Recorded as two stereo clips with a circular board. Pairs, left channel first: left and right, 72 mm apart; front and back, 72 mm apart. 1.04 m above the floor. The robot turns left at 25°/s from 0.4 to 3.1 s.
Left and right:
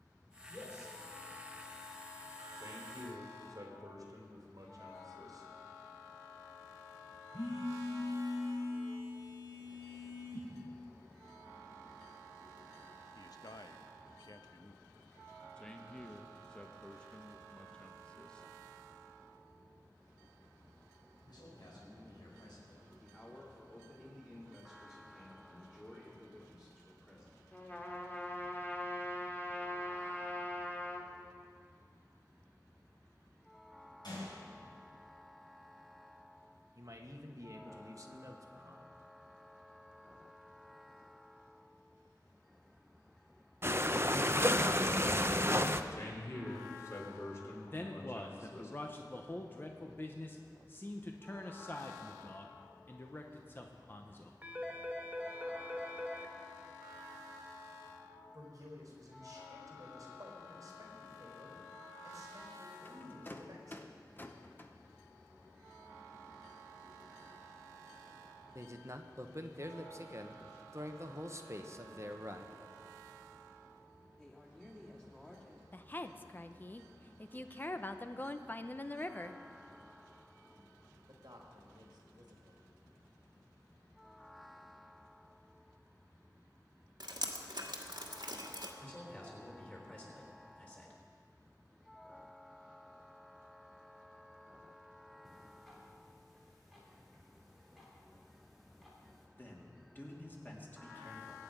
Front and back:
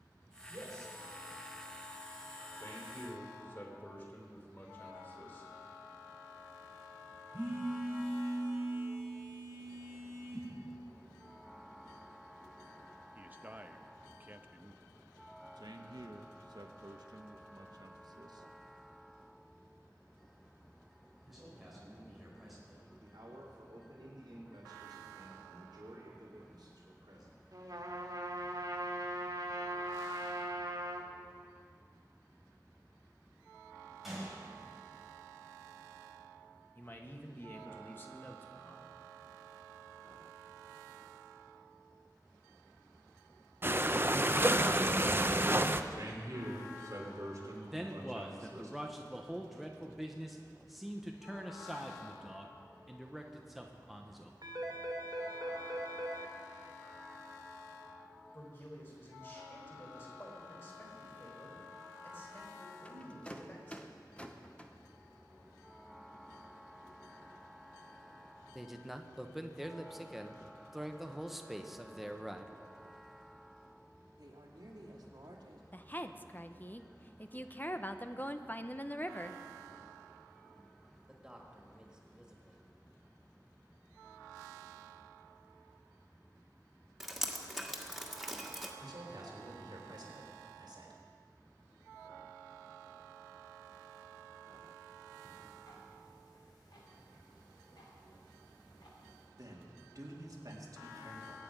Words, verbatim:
Yes. Thank you, said Thurston with much emphasis. He's dying, can't you? Same here, said Thurston with much emphasis. This old castle will be here presently. The hour for opening the investors and the majority of the wishes to the present. You might even be able to leave some notes behind. Then it was that the rush of the whole dreadful business seemed to turn aside from the dog and direct itself upon his own. Virgilius was enchanted at this quite unexpected favor and sent for food into the next. They did not open their lips again during the whole space of their ride. They are nearly as large as the heads, cried he. If you care about them, go and find them in the river. The doctor makes it visible. This old castle will be here presently, I said. Then, doing his best to be careful,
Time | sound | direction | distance
0.5 | a man speaking | 145° left | 4.5 m
2.6 | a man speaking | 40° right | 3 m
7.3 | a phone buzzing | 125° left | 6 m
13.2 | a man speaking | 115° left | 0.7 m
15.6 | a man speaking | 165° left | 0.8 m
21.2 | a man speaking | 95° left | 4 m
23.0 | a man speaking | 165° left | 3 m
27.5 | a trumpet | 155° left | 1.8 m
34.0 | a gunshot | 95° left | 5 m
36.8 | a man speaking | 55° right | 1.4 m
43.6 | breathing | 130° right | 0.6 m
45.9 | a man speaking | 140° left | 3 m
47.7 | a man speaking | 95° left | 0.9 m
54.4 | a phone ringing | 160° right | 1.7 m
58.3 | a man speaking | 50° right | 4 m
62.9 | a rattle | 60° left | 0.8 m
68.5 | a man speaking | 95° right | 0.9 m
74.2 | a woman speaking | 165° left | 2.5 m
75.7 | a woman speaking | 50° left | 0.6 m
81.1 | a man speaking | 100° right | 1.7 m
87.0 | dripping | 90° right | 1.5 m
88.8 | a man speaking | 160° left | 3.5 m
95.2 | ticking | straight ahead | 3 m
99.4 | a man speaking | 150° left | 2.5 m